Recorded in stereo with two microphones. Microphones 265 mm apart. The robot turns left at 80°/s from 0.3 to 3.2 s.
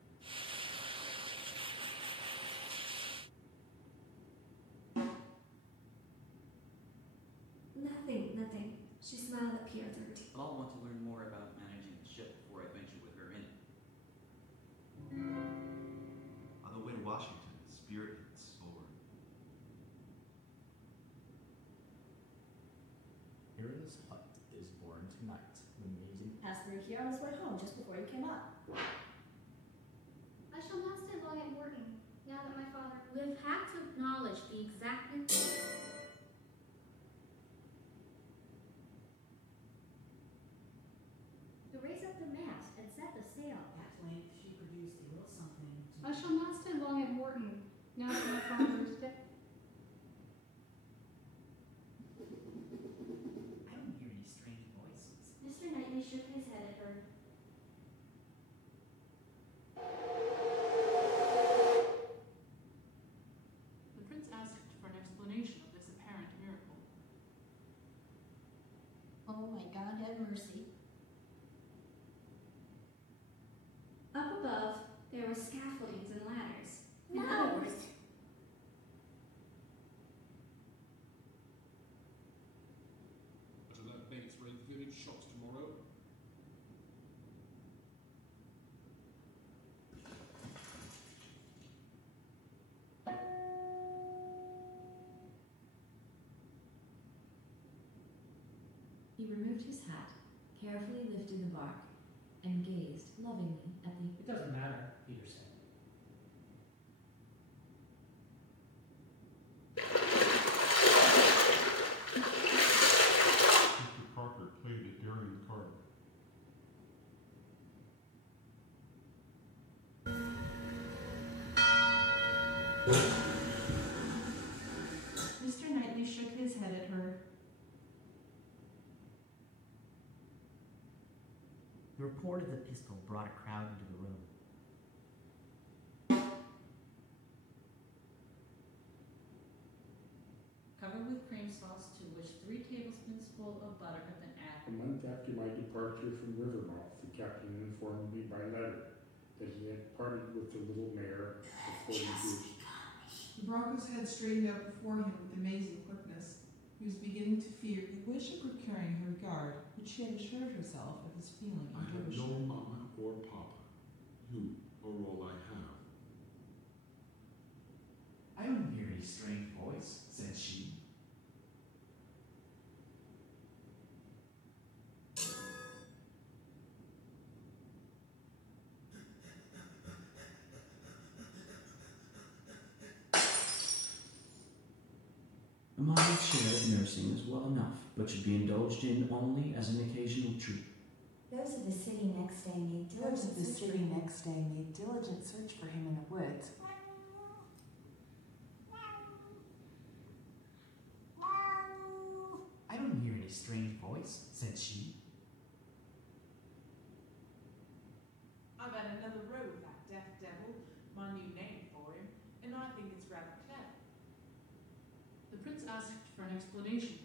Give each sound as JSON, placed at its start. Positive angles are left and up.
{"t": 5.0, "sound": "a snare drum", "side_deg": -70, "distance_m": 2.0}
{"t": 7.8, "sound": "a woman speaking", "side_deg": -45, "distance_m": 2.5}
{"t": 10.3, "sound": "a man speaking", "side_deg": -5, "distance_m": 1.7}
{"t": 14.9, "sound": "a piano", "side_deg": -40, "distance_m": 2.5}
{"t": 16.6, "sound": "a man speaking", "side_deg": -25, "distance_m": 1.7}
{"t": 23.6, "sound": "a man speaking", "side_deg": -20, "distance_m": 1.1}
{"t": 26.4, "sound": "a woman speaking", "side_deg": -30, "distance_m": 1.8}
{"t": 28.7, "sound": "a whoosh", "side_deg": -70, "distance_m": 1.8}
{"t": 30.5, "sound": "a woman speaking", "side_deg": -50, "distance_m": 3.0}
{"t": 33.1, "sound": "a woman speaking", "side_deg": -50, "distance_m": 1.8}
{"t": 35.3, "sound": "a chime", "side_deg": -35, "distance_m": 1.5}
{"t": 41.7, "sound": "a woman speaking", "side_deg": -40, "distance_m": 2.5}
{"t": 43.7, "sound": "a man speaking", "side_deg": -60, "distance_m": 3.0}
{"t": 46.0, "sound": "a woman speaking", "side_deg": -20, "distance_m": 1.6}
{"t": 48.1, "sound": "laughter", "side_deg": -65, "distance_m": 2.5}
{"t": 52.0, "sound": "a whoosh", "side_deg": -15, "distance_m": 2.5}
{"t": 53.7, "sound": "a man speaking", "side_deg": -40, "distance_m": 2.5}
{"t": 55.4, "sound": "a woman speaking", "side_deg": -60, "distance_m": 2.5}
{"t": 59.8, "sound": "a whoosh", "side_deg": -65, "distance_m": 3.0}
{"t": 64.0, "sound": "a woman speaking", "side_deg": -5, "distance_m": 1.5}
{"t": 69.3, "sound": "a woman speaking", "side_deg": -20, "distance_m": 1.5}
{"t": 74.1, "sound": "a woman speaking", "side_deg": -65, "distance_m": 3.0}
{"t": 77.1, "sound": "a child speaking", "side_deg": 15, "distance_m": 0.6}
{"t": 83.7, "sound": "a man speaking", "side_deg": -25, "distance_m": 1.5}
{"t": 89.9, "sound": "crumpling", "side_deg": 0, "distance_m": 3.0}
{"t": 93.1, "sound": "a guitar", "side_deg": -5, "distance_m": 3.5}
{"t": 99.2, "sound": "a woman speaking", "side_deg": -40, "distance_m": 3.0}
{"t": 104.2, "sound": "a man speaking", "side_deg": -30, "distance_m": 3.0}
{"t": 109.8, "sound": "a splash", "side_deg": 65, "distance_m": 0.8}
{"t": 113.8, "sound": "a man speaking", "side_deg": 25, "distance_m": 1.3}
{"t": 120.1, "sound": "a bell", "side_deg": -40, "distance_m": 0.6}
{"t": 122.9, "sound": "a drill", "side_deg": -45, "distance_m": 3.5}
{"t": 125.4, "sound": "a woman speaking", "side_deg": -35, "distance_m": 1.8}
{"t": 132.0, "sound": "a man speaking", "side_deg": -10, "distance_m": 1.2}
{"t": 136.1, "sound": "a snare drum", "side_deg": -50, "distance_m": 1.2}
{"t": 140.8, "sound": "a woman speaking", "side_deg": -15, "distance_m": 2.5}
{"t": 144.7, "sound": "a man speaking", "side_deg": -15, "distance_m": 3.0}
{"t": 151.4, "sound": "whispering", "side_deg": -55, "distance_m": 3.5}
{"t": 153.4, "sound": "a woman speaking", "side_deg": -20, "distance_m": 3.5}
{"t": 157.9, "sound": "a woman speaking", "side_deg": 25, "distance_m": 1.0}
{"t": 161.7, "sound": "a man speaking", "side_deg": 15, "distance_m": 1.7}
{"t": 168.4, "sound": "a man speaking", "side_deg": -75, "distance_m": 3.5}
{"t": 175.2, "sound": "a chime", "side_deg": 5, "distance_m": 0.5}
{"t": 178.9, "sound": "breathing", "side_deg": -55, "distance_m": 1.9}
{"t": 183.1, "sound": "breaking glass", "side_deg": -65, "distance_m": 2.5}
{"t": 185.8, "sound": "a man speaking", "side_deg": -35, "distance_m": 2.5}
{"t": 191.3, "sound": "a woman speaking", "side_deg": -45, "distance_m": 3.5}
{"t": 193.0, "sound": "a woman speaking", "side_deg": 15, "distance_m": 1.1}
{"t": 196.6, "sound": "a cat meowing", "side_deg": 85, "distance_m": 0.9}
{"t": 202.7, "sound": "a man speaking", "side_deg": 15, "distance_m": 1.1}
{"t": 208.6, "sound": "a woman speaking", "side_deg": -70, "distance_m": 3.0}
{"t": 215.3, "sound": "a woman speaking", "side_deg": -65, "distance_m": 2.5}